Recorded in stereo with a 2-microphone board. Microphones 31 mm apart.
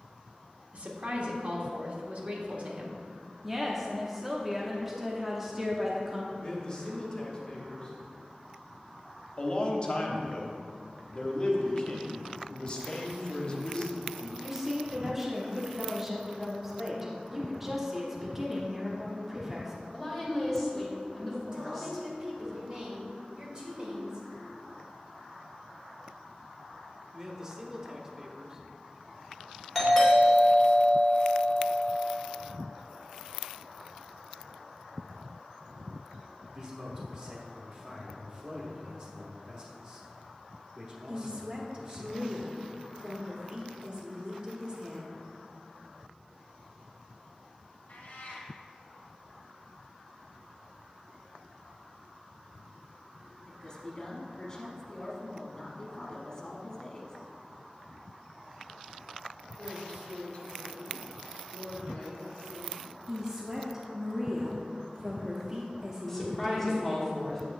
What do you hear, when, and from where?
0.7 s a woman speaking: 50° right (ahead or behind), 1.3 m
3.4 s a woman speaking: 5° right (ahead or behind), 0.8 m
6.4 s a man speaking: 30° left (ahead or behind), 1.2 m
9.4 s a man speaking: 35° left (ahead or behind), 0.9 m
14.4 s a woman speaking: 5° right (ahead or behind), 1.0 m
19.9 s a woman speaking: centre (ahead or behind), 2 m
21.5 s a woman speaking: 30° right (ahead or behind), 2 m
27.1 s a man speaking: 20° right (ahead or behind), 0.9 m
29.8 s a doorbell: 5° left (ahead or behind), 2.5 m
36.5 s a man speaking: 30° right (ahead or behind), 0.9 m
41.1 s a woman speaking: 35° right (ahead or behind), 1.2 m
47.9 s a cat meowing: 55° left (ahead or behind), 1.4 m
53.5 s a man speaking: 20° left (ahead or behind), 1.0 m
59.6 s a woman speaking: 40° left (ahead or behind), 1.3 m
63.1 s a woman speaking: 20° right (ahead or behind), 0.7 m
66.1 s a woman speaking: 10° left (ahead or behind), 1.4 m